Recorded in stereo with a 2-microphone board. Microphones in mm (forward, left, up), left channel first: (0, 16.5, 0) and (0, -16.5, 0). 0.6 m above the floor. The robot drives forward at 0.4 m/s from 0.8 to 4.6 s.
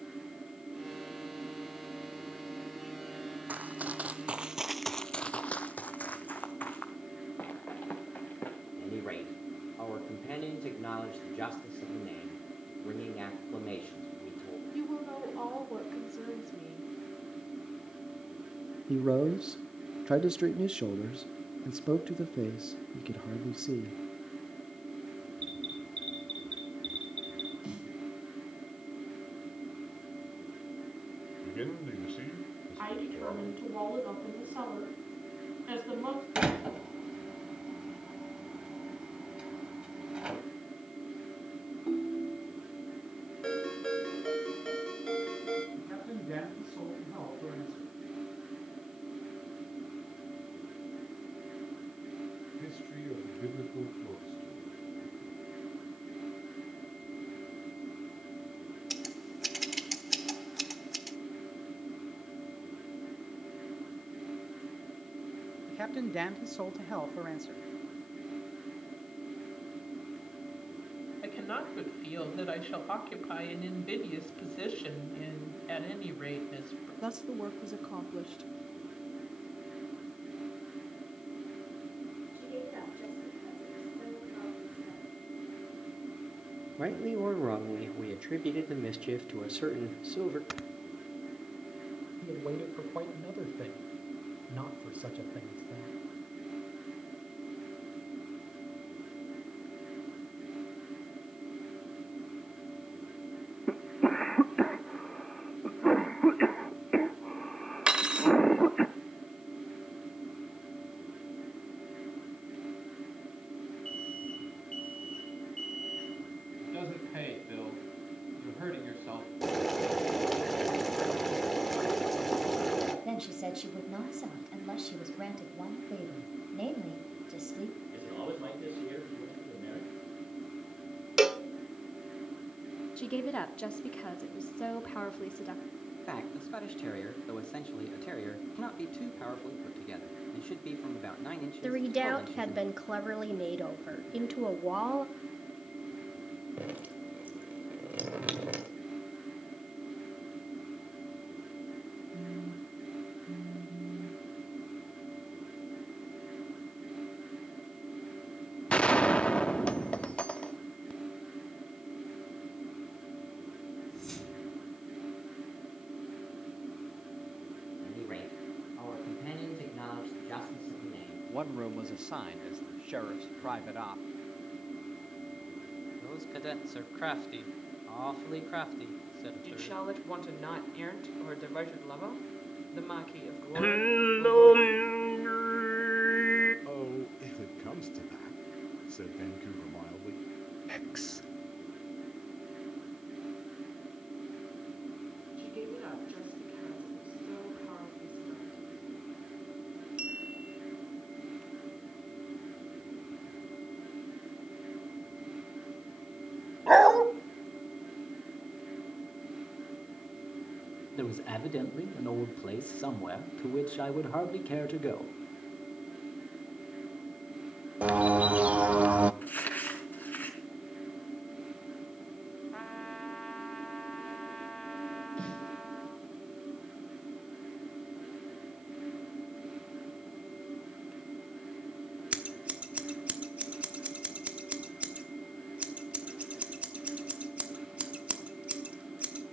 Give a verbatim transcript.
At any rate, our companions acknowledged the justice of the name, ringing acclamations when we told them. You will know all what concerns me. He rose, tried to straighten his shoulders, and spoke to the face he could hardly see. Again, do you see? I determined to wall it up in the cellar as the most. Captain damned the soul to hell for answer. History of the biblical cloister. The captain damned his soul to hell for answer. I cannot but feel that I shall occupy an invidious position in, at any rate, Miss Brooks. Thus the work was accomplished. She gave it up just because it was so cowardly done. Rightly or wrongly, we attributed the mischief to a certain silver. He had waited for quite another thing, not for such a thing as that. It doesn't pay, Phil. You're hurting yourself. Then she said she would not sell it unless she was granted one favor, namely, to sleep. Is it always like this here at the Orchard of Merit? She gave it up just because it was so powerfully seductive. In fact, the Scottish Terrier, though essentially a terrier, cannot be too powerfully put together, and should be from about nine inches. The redoubt had been cleverly made over into a wall. At any rate, our companions acknowledged the justice of the name. One room was assigned as the sheriff's private op. Those cadets are crafty, awfully crafty, said a third. Did Charlotte want a knight-errant or a devoted lover? The Marquis of Glory? Oh, if it comes to that, said Vancouver mildly. Hex. She gave it up just because it was so powerfully seductive. There was evidently an old place somewhere to which I would hardly care to go.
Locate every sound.
3.5 s running footsteps: 65° right (ahead or behind), 1.3 m; by 8.7 s 70° left (ahead or behind), 4 m
8.8 s a man speaking: 40° left (ahead or behind), 1.7 m
14.7 s a woman speaking: centre (ahead or behind), 2 m
18.9 s a man speaking: 25° right (ahead or behind), 0.7 m
25.4 s an alarm: 40° left (ahead or behind), 4 m
27.6 s a snare drum: 35° right (ahead or behind), 3 m
31.4 s a man speaking: 35° left (ahead or behind), 2.5 m
32.8 s a woman speaking: 60° right (ahead or behind), 4 m
36.4 s a door slam: 30° right (ahead or behind), 2 m
41.9 s a ringtone: 5° right (ahead or behind), 1.2 m
43.4 s a ringtone: 20° left (ahead or behind), 5 m
45.8 s a man speaking: 35° right (ahead or behind), 7 m
52.6 s a man speaking: 20° right (ahead or behind), 7.5 m
58.9 s scissors: centre (ahead or behind), 1.1 m
65.7 s a man speaking: 15° right (ahead or behind), 0.8 m
71.2 s a woman speaking: 30° left (ahead or behind), 3 m
77.0 s a woman speaking: 25° right (ahead or behind), 0.7 m
82.3 s a woman speaking: 85° right, 10 m
86.8 s a man speaking: 30° right (ahead or behind), 1.4 m
90.5 s snoring: centre (ahead or behind), 0.6 m
92.2 s a man speaking: 50° right (ahead or behind), 2 m
103.7 s a cough: 10° left (ahead or behind), 0.6 m
107.9 s cutlery clinking: 30° right (ahead or behind), 1.2 m
113.8 s an alarm: 20° left (ahead or behind), 7.5 m
116.6 s a man speaking: 70° right (ahead or behind), 4.5 m
119.4 s boiling: 5° left (ahead or behind), 2.5 m
123.0 s a woman speaking: 20° right (ahead or behind), 3 m
127.9 s a man speaking: 65° right (ahead or behind), 9 m
131.2 s a cowbell: 15° right (ahead or behind), 0.8 m
133.0 s a woman speaking: 35° left (ahead or behind), 0.8 m
136.1 s a man speaking: 35° left (ahead or behind), 1.4 m
141.6 s a woman speaking: 15° right (ahead or behind), 1.0 m
146.6 s dripping: 65° right (ahead or behind), 1.9 m
152.1 s a phone buzzing: 85° right, 1.1 m
158.7 s a gunshot: 35° left (ahead or behind), 0.6 m
163.9 s a whoosh: 10° left (ahead or behind), 3 m
167.8 s a man speaking: 45° left (ahead or behind), 4 m
171.3 s a man speaking: 30° right (ahead or behind), 0.7 m
176.0 s a man speaking: 5° left (ahead or behind), 1.0 m
179.4 s a woman speaking: 20° left (ahead or behind), 2.5 m
183.6 s singing: 45° left (ahead or behind), 0.7 m
186.7 s a man speaking: 30° left (ahead or behind), 0.9 m
190.7 s whispering: 15° left (ahead or behind), 0.7 m
195.4 s a woman speaking: 45° right (ahead or behind), 6.5 m
200.0 s a clink: 40° right (ahead or behind), 0.6 m
206.7 s a dog barking: 15° right (ahead or behind), 1.1 m
210.9 s a man speaking: 45° left (ahead or behind), 1.6 m
217.8 s a bird: 50° right (ahead or behind), 0.5 m
219.2 s crumpling: 70° left (ahead or behind), 4 m
222.5 s a trumpet: 15° left (ahead or behind), 1.1 m
225.2 s a snare drum: 35° left (ahead or behind), 5 m
232.1 s scissors: 45° right (ahead or behind), 1.2 m